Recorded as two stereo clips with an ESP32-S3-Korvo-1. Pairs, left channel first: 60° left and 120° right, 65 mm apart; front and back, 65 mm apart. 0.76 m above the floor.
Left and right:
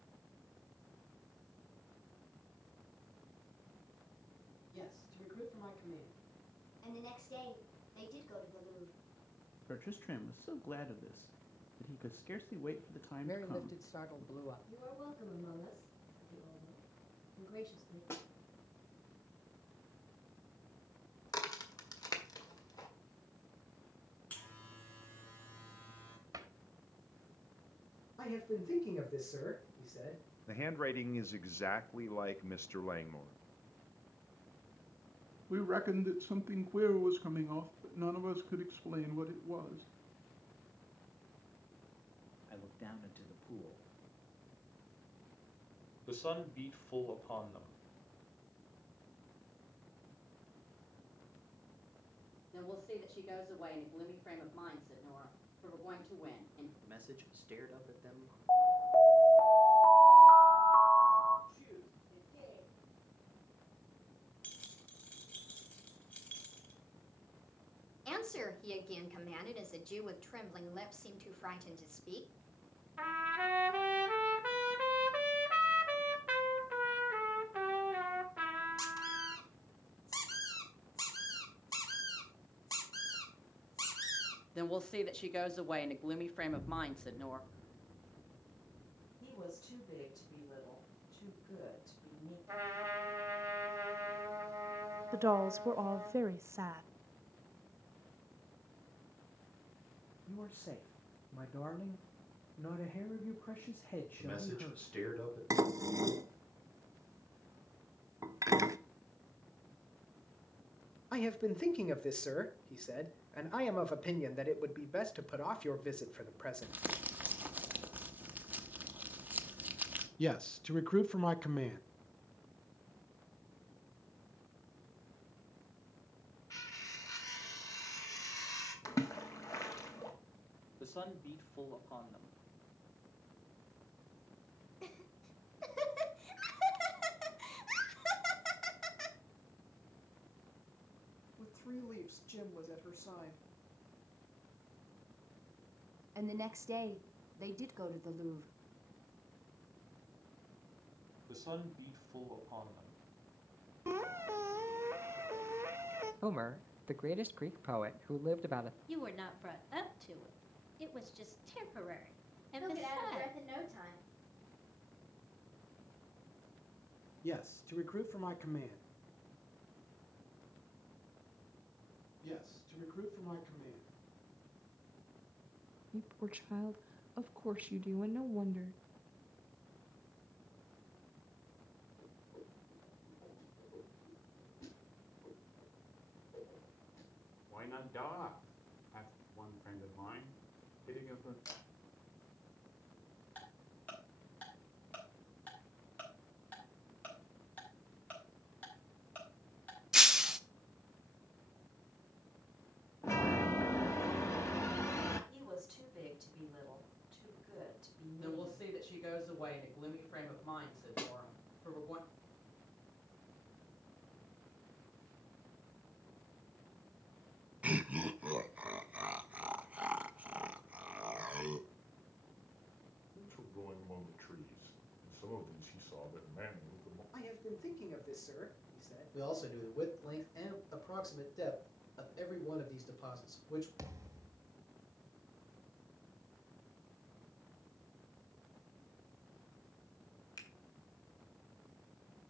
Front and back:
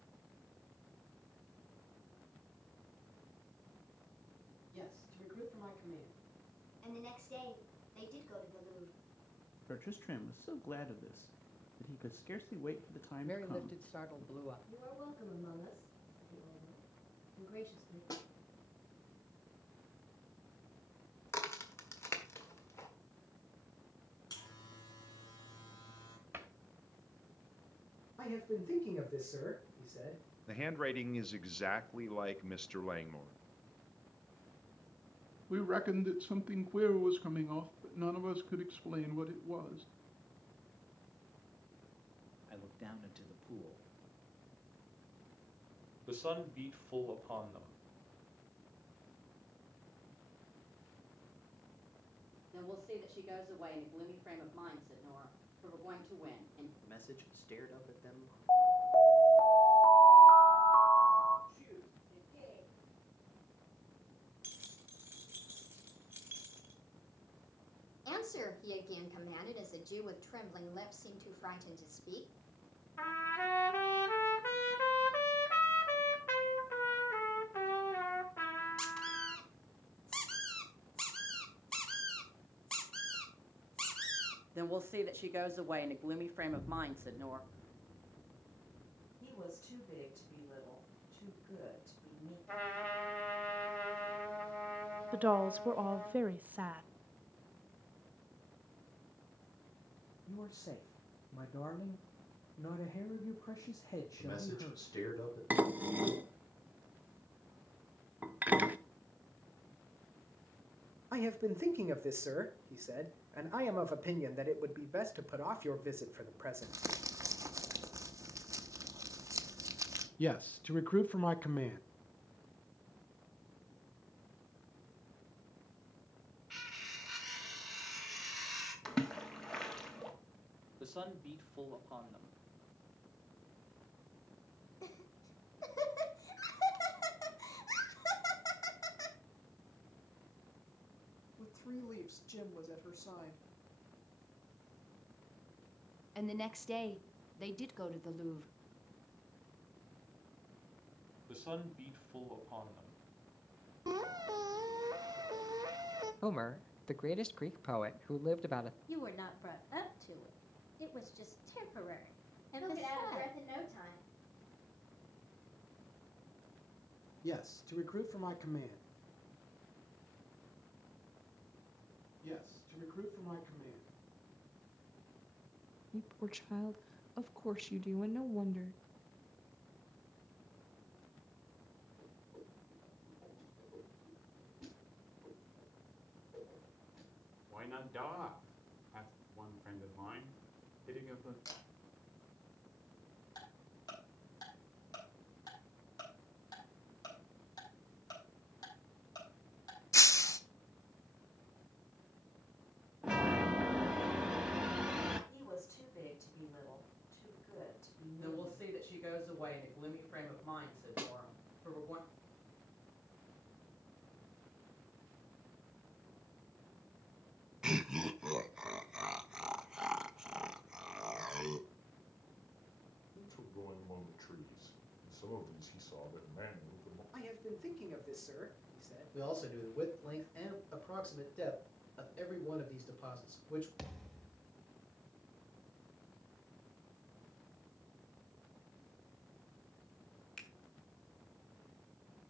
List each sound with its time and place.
4.7 s a man speaking: 70° left, 5.5 m
6.8 s a woman speaking: 75° left, 6.5 m
9.7 s a man speaking: 30° left, 0.7 m
13.2 s a man speaking: 65° left, 1.1 m
14.7 s a woman speaking: 65° left, 6 m
18.1 s a snare drum: 10° left, 2 m
21.2 s a crack: 45° left, 1.6 m
24.3 s a buzzer: 5° right, 3 m
26.3 s a cupboard door: 125° right, 1.3 m
28.2 s a man speaking: 60° left, 3 m
30.5 s a man speaking: 75° left, 0.5 m
35.5 s a man speaking: 120° right, 1.2 m
42.5 s a man speaking: 105° left, 1.3 m
46.1 s a man speaking: 115° left, 2 m
52.5 s a woman speaking: 95° left, 2.5 m
56.8 s a man speaking: 55° right, 1.9 m
58.5 s an alarm: 25° left, 2 m
61.5 s a man speaking: 70° left, 6.5 m
64.4 s keys jangling: 120° left, 1.9 m
68.0 s a woman speaking: 20° right, 2 m
73.0 s a trumpet: 50° right, 1.5 m
78.8 s a squeak: 75° left, 2 m
84.5 s a woman speaking: 135° left, 0.9 m
86.4 s an explosion: 35° left, 1.0 m
89.2 s a woman speaking: 60° left, 4.5 m
92.5 s a trumpet: 70° right, 3.5 m
95.1 s a woman speaking: 125° right, 0.5 m
100.3 s a man speaking: 5° left, 1.0 m
104.2 s a man speaking: 10° right, 3 m
105.5 s dishes clattering: 120° right, 0.5 m
111.1 s a man speaking: 135° left, 1.2 m
116.6 s crumpling: 175° right, 0.7 m
120.2 s a man speaking: 5° left, 0.7 m
126.5 s cutlery clinking: 90° left, 2 m
128.8 s a splash: 80° left, 1.5 m
130.8 s a man speaking: 105° left, 1.6 m
134.8 s laughter: 25° right, 1.5 m
141.4 s a woman speaking: 25° left, 1.6 m
146.2 s a woman speaking: 85° right, 1.0 m
151.3 s a man speaking: 105° right, 2 m
153.9 s a squeak: 170° right, 0.7 m
156.2 s a man speaking: 70° right, 0.5 m
158.9 s a woman speaking: 30° right, 1.6 m
162.6 s a woman speaking: 40° right, 2 m
167.2 s a man speaking: 20° left, 1.2 m
172.2 s a man speaking: 55° left, 5.5 m
175.9 s a woman speaking: 85° right, 0.8 m
182.0 s a whoosh: 90° left, 4.5 m
187.5 s a man speaking: 100° left, 3 m
191.4 s a camera shutter: 35° left, 2.5 m
193.3 s ticking: 5° right, 4 m
199.9 s breaking glass: 40° right, 0.6 m
203.0 s a chime: 105° left, 1.4 m
205.3 s a woman speaking: 40° right, 5 m
208.2 s a woman speaking: 60° left, 6.5 m
211.0 s a snare drum: 115° left, 1.8 m
217.6 s laughter: 120° right, 0.6 m
223.2 s a man speaking: 5° left, 2.5 m
227.1 s a man speaking: 85° left, 3 m
229.1 s a man speaking: 70° left, 3.5 m
233.8 s a thud: 85° right, 1.3 m
240.4 s a finger snap: 80° left, 1.8 m